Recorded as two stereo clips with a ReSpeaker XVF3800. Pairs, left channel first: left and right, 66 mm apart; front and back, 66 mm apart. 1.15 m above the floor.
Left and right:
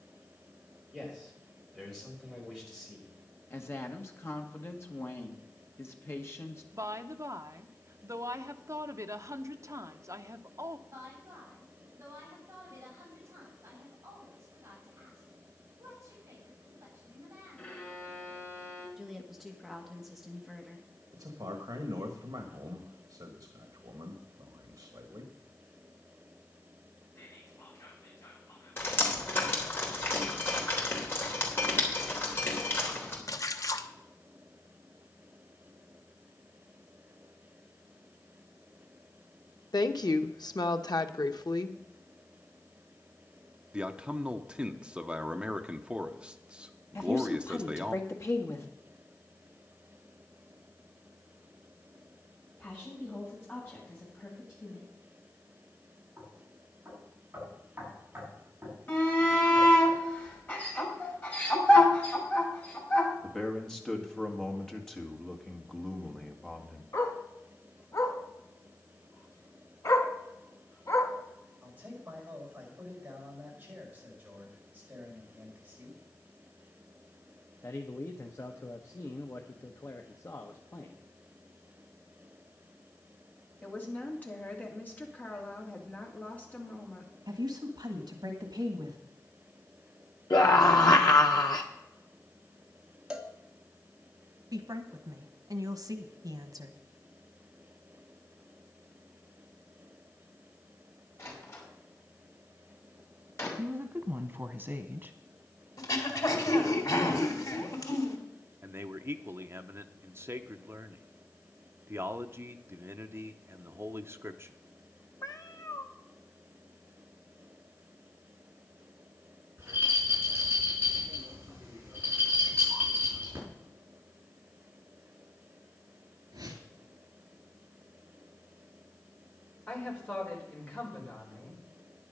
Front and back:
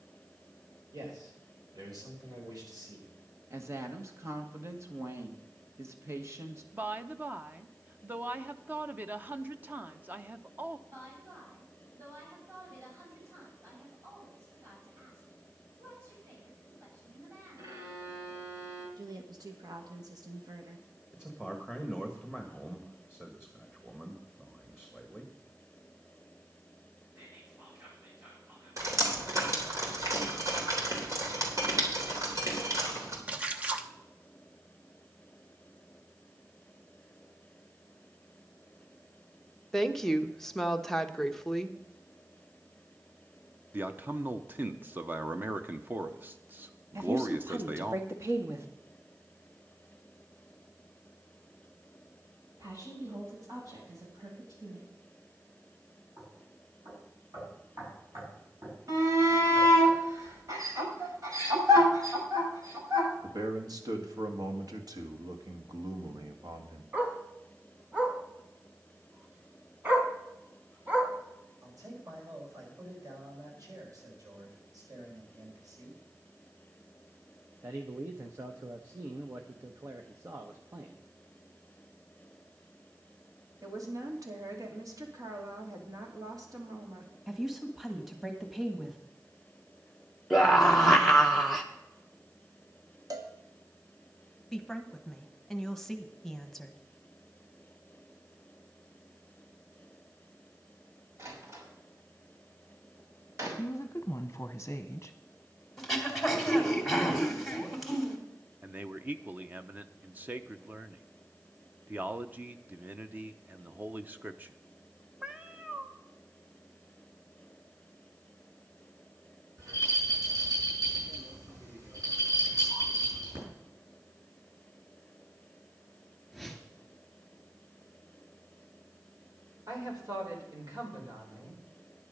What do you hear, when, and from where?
0.9 s a man speaking: 175° left, 5.5 m
3.5 s a woman speaking: 140° left, 1.5 m
6.7 s a woman speaking: 120° right, 0.7 m
10.9 s a woman speaking: 140° right, 6.5 m
17.6 s a violin: 160° left, 6 m
19.0 s a woman speaking: straight behind, 1.1 m
21.1 s a man speaking: 100° right, 1.3 m
27.1 s whispering: 135° left, 3 m
28.8 s dripping: 145° left, 3 m
33.3 s a splash: 115° left, 0.8 m
39.7 s a woman speaking: 85° left, 0.9 m
43.7 s a man speaking: 155° right, 0.8 m
47.0 s a woman speaking: 135° left, 1.7 m
52.6 s a woman speaking: 160° left, 7 m
56.2 s knocking: 155° right, 6.5 m
58.9 s a shout: 155° left, 6 m
63.2 s a man speaking: 170° left, 1.9 m
66.9 s a dog barking: 120° left, 2.5 m
71.6 s a man speaking: 155° right, 5 m
77.6 s a man speaking: 135° left, 0.9 m
83.6 s a woman speaking: 155° left, 2.5 m
87.3 s a woman speaking: 95° right, 1.5 m
90.3 s a scream: 90° left, 0.8 m
93.1 s a cowbell: 165° right, 1.4 m
94.5 s a woman speaking: 85° right, 1.2 m
101.2 s a door slam: 140° left, 4.5 m
103.6 s a woman speaking: 45° right, 0.8 m
105.8 s throat clearing: 85° left, 2.5 m
108.6 s a man speaking: 125° right, 0.7 m
115.2 s a cat meowing: 105° left, 0.9 m
119.6 s a rattle: 155° right, 6.5 m
126.3 s a whoosh: 95° right, 2.5 m
129.7 s a man speaking: 155° left, 4.5 m